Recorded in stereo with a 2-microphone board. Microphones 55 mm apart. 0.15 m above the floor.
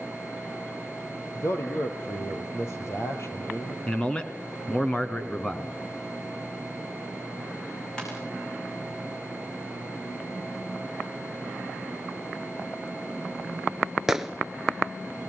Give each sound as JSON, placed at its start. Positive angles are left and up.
{"t": 1.4, "sound": "a man speaking", "side_deg": 50, "distance_m": 4.0}
{"t": 3.9, "sound": "a man speaking", "side_deg": 15, "distance_m": 2.0}
{"t": 8.0, "sound": "a ringtone", "side_deg": 15, "distance_m": 9.0}
{"t": 14.1, "sound": "a gunshot", "side_deg": -10, "distance_m": 1.4}